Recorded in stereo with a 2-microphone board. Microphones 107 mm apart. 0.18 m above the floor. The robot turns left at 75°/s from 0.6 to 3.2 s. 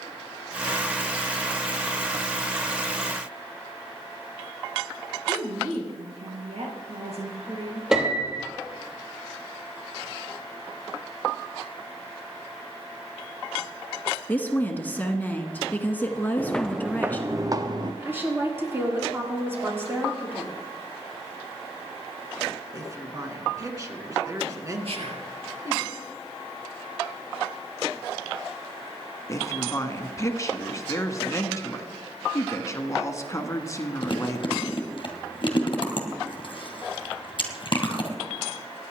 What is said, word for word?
This wind is so named because it blows from the direction. I should like to feel that Papa was once their occupant. If you're buying pictures, there's an entry. If you're buying pictures, there's an entry. You get your walls covered sooner or later.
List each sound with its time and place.
5.3 s a woman speaking: 70° right (ahead or behind), 3 m
7.9 s a piano: 5° right (ahead or behind), 3 m
14.3 s a woman speaking: 15° left (ahead or behind), 1.7 m
16.4 s footsteps: 20° left (ahead or behind), 0.9 m; by 17.9 s 45° right (ahead or behind), 1.7 m
18.0 s a woman speaking: 20° right (ahead or behind), 4.5 m
22.7 s a woman speaking: 30° right (ahead or behind), 2.5 m
24.9 s whispering: 70° right (ahead or behind), 3.5 m
29.3 s a woman speaking: 30° left (ahead or behind), 1.5 m
34.0 s chewing: 50° left (ahead or behind), 2 m